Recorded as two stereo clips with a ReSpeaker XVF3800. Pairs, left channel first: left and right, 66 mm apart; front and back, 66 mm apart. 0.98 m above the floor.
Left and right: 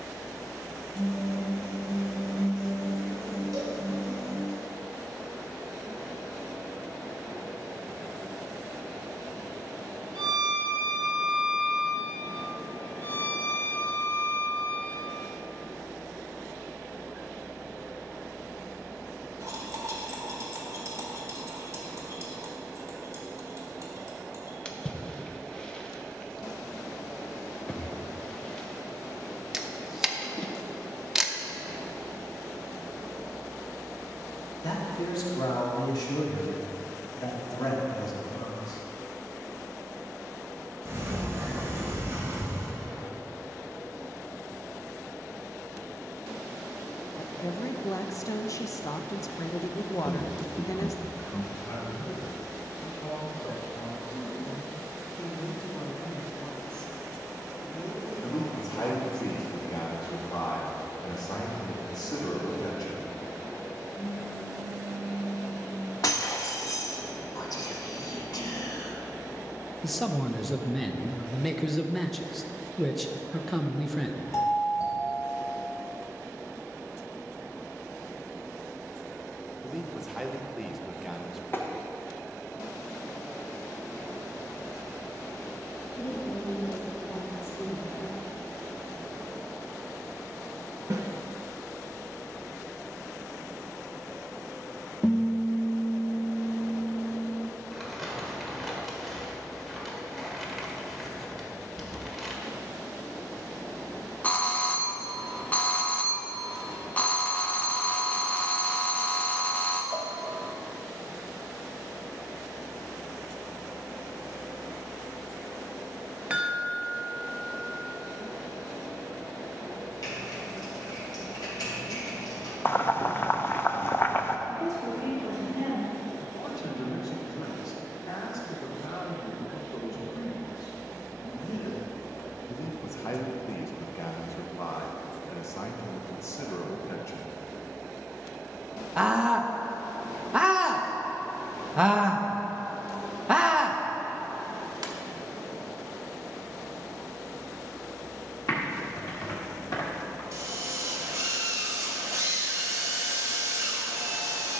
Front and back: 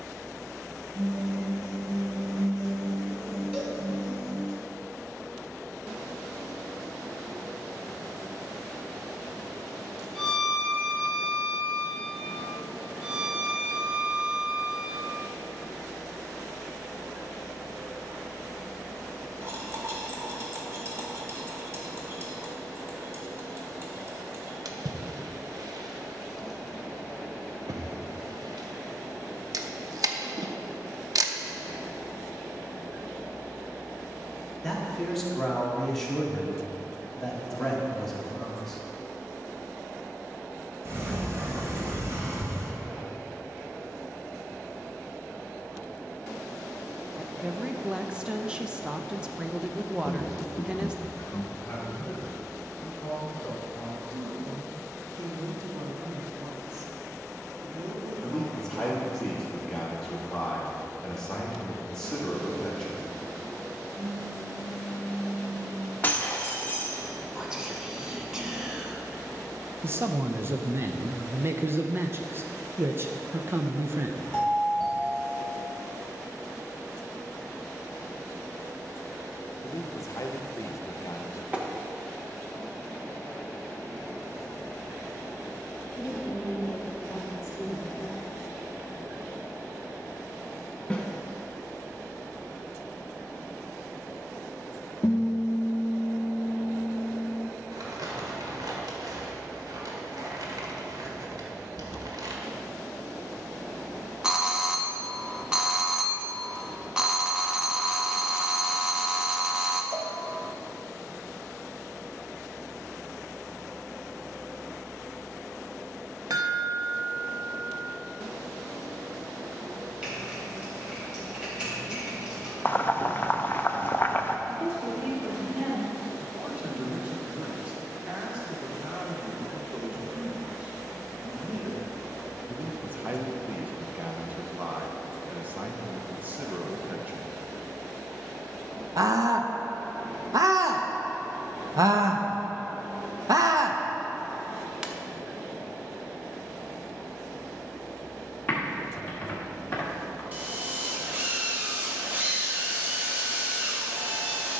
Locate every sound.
0.9 s a guitar: 175° right, 3 m
3.5 s a cowbell: 110° right, 2.5 m
10.2 s a violin: 95° right, 1.4 m
13.0 s a violin: 115° left, 0.6 m
19.4 s cutlery clinking: 135° right, 1.7 m
24.6 s a splash: 165° left, 0.8 m
29.5 s a camera shutter: 175° right, 0.7 m
34.6 s a man speaking: 85° left, 1.8 m
40.9 s a sliding door: 140° right, 1.5 m
47.2 s a woman speaking: 105° left, 0.6 m
50.0 s a man speaking: 15° left, 0.6 m
51.5 s a man speaking: 60° left, 3.5 m
54.1 s a woman speaking: 165° left, 1.4 m
58.2 s a man speaking: 80° left, 2 m
64.0 s a pop: 140° left, 1.0 m
66.0 s breaking glass: 60° left, 0.9 m
67.3 s whispering: 100° left, 1.4 m
69.8 s a man speaking: 175° left, 0.5 m
74.3 s a doorbell: 70° left, 1.6 m
79.6 s a man speaking: 5° right, 0.8 m
81.5 s tapping: 120° left, 1.1 m
86.0 s a woman speaking: 40° left, 1.8 m
90.9 s a snare drum: 75° right, 1.3 m
95.0 s a guitar: 20° left, 0.6 m
97.7 s crumpling: straight behind, 1.4 m
104.2 s a doorbell: 115° left, 0.8 m
109.9 s a cowbell: 150° right, 1.1 m
116.3 s a chime: 160° right, 0.7 m
120.0 s typing on a keyboard: 105° left, 3 m
122.7 s boiling: 45° left, 0.5 m
124.5 s a woman speaking: 120° right, 4 m
126.2 s a man speaking: 110° left, 2 m
132.5 s a man speaking: 120° left, 1.0 m
139.0 s a scream: 165° right, 0.8 m
144.8 s a ringtone: 100° right, 0.9 m
148.5 s typing on a keyboard: 55° left, 1.7 m
150.3 s a drill: 125° right, 1.4 m